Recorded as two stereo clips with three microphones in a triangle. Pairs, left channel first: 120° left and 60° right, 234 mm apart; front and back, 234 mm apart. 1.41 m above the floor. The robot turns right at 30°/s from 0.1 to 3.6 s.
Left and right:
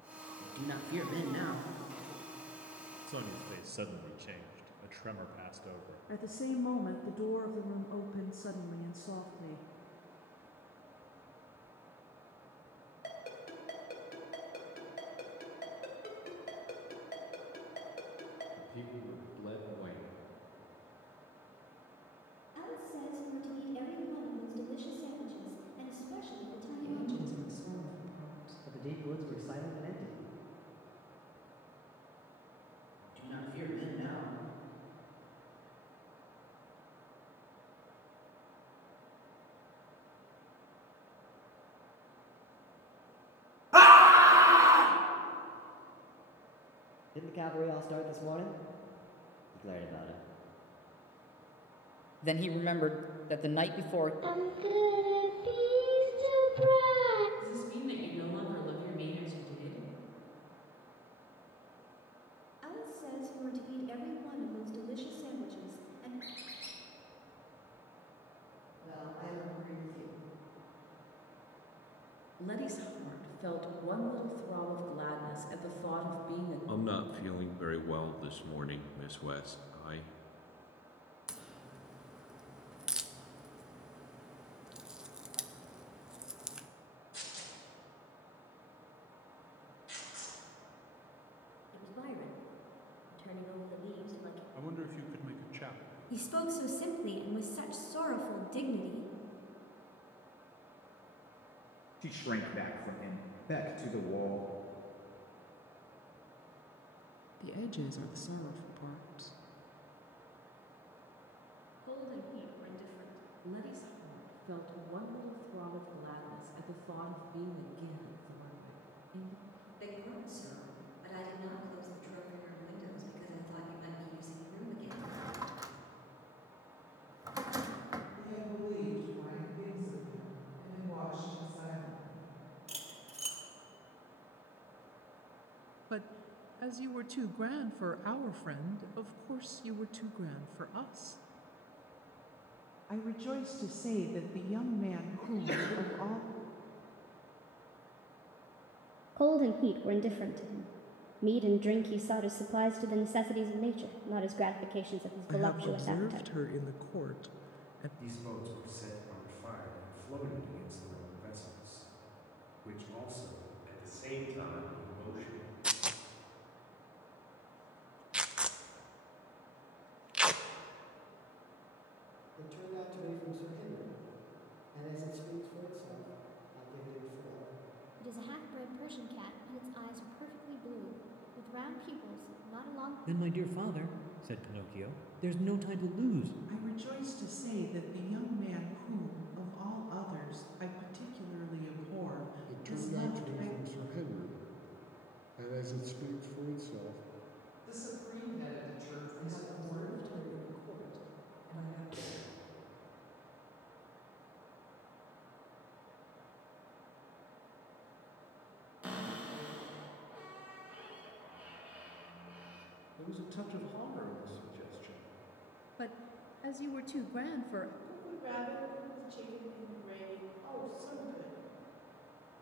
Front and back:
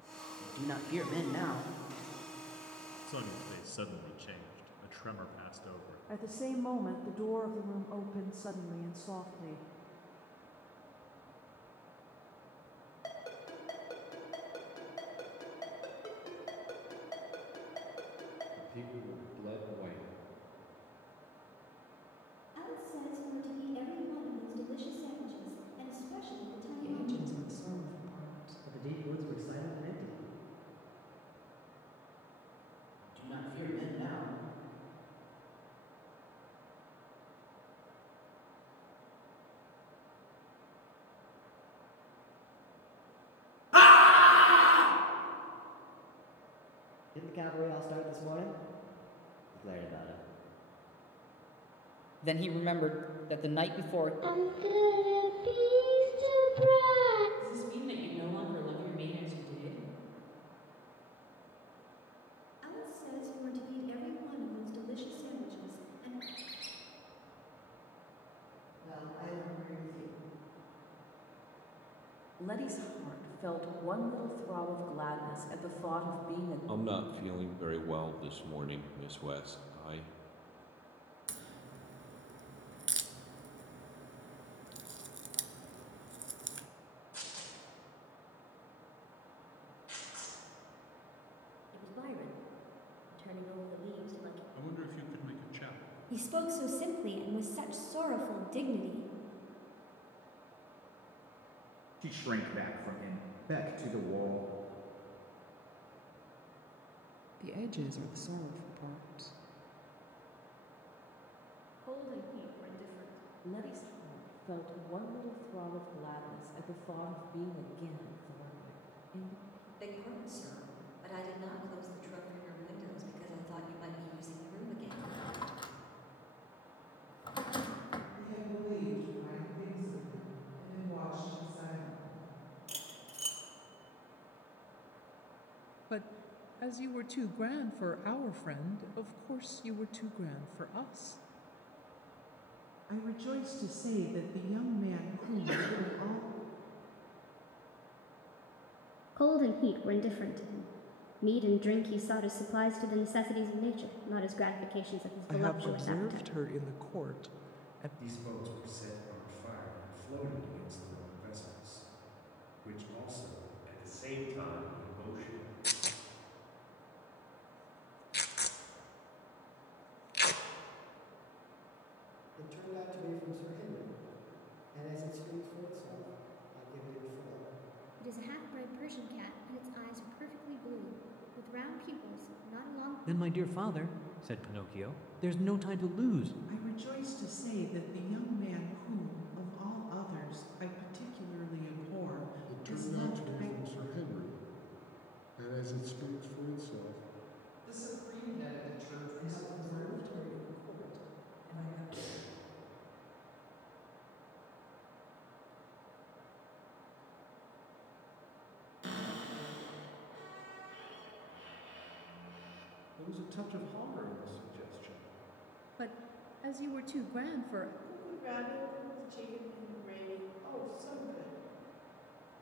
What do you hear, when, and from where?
0.4 s a man speaking: 110° right, 1.5 m; by 1.7 s 70° right, 1.5 m
3.1 s a man speaking: 25° right, 1.0 m; by 6.0 s 10° right, 1.0 m
6.1 s a woman speaking: 85° left, 0.7 m
13.0 s a ringtone: 75° left, 2.5 m
18.6 s a man speaking: 130° left, 1.3 m
22.6 s a woman speaking: 65° left, 5 m
26.8 s a woman speaking: 100° right, 4.5 m
28.7 s a man speaking: 145° right, 1.6 m
33.0 s a man speaking: 65° left, 5 m
43.7 s a scream: 15° left, 1.4 m
47.1 s a man speaking: 55° left, 0.9 m
52.2 s a man speaking: 60° left, 0.7 m
54.2 s singing: 115° right, 0.6 m
57.4 s a woman speaking: 120° left, 4 m
62.6 s a woman speaking: 35° left, 4.5 m
66.2 s a squeak: 140° right, 2.5 m
68.8 s a woman speaking: 120° right, 6.5 m
72.4 s a woman speaking: 80° left, 2 m
76.7 s a man speaking: 120° left, 0.5 m
81.3 s a crack: 145° right, 0.5 m
87.1 s tearing paper: 85° left, 5 m
91.7 s a woman speaking: 150° left, 2.0 m
94.5 s a man speaking: 20° left, 1.5 m
96.1 s a woman speaking: 120° left, 1.6 m
102.0 s a man speaking: 155° left, 1.0 m
107.4 s a woman speaking: 135° left, 0.9 m
111.8 s a woman speaking: 100° left, 3 m
113.4 s a woman speaking: 65° right, 1.2 m
119.8 s a woman speaking: 90° left, 5.5 m
124.9 s a drawer: 20° right, 0.8 m
128.2 s a woman speaking: 140° right, 5 m
132.7 s cutlery clinking: 120° right, 1.6 m
135.9 s a woman speaking: 45° right, 0.6 m
142.9 s a woman speaking: 155° right, 0.9 m
145.2 s a sneeze: 160° left, 1.9 m
149.2 s a woman speaking: 5° right, 0.5 m
155.3 s a woman speaking: 95° left, 0.6 m
158.0 s a man speaking: 140° right, 3 m
163.7 s a man speaking: 120° right, 6 m
165.6 s tearing paper: 25° left, 0.6 m
172.4 s a man speaking: 125° right, 4 m
178.0 s a woman speaking: 130° right, 1.2 m
183.1 s a man speaking: 95° right, 0.6 m
186.5 s a woman speaking: 30° right, 1.5 m
192.5 s a man speaking: 10° right, 1.6 m
197.7 s a woman speaking: 165° right, 4.5 m
199.2 s a woman speaking: 50° left, 5 m
201.9 s breathing: 150° right, 7 m
208.8 s a cupboard door: 145° right, 2 m
213.0 s a man speaking: 155° left, 2 m
215.8 s a woman speaking: 150° left, 0.8 m
217.8 s a woman speaking: 125° right, 4 m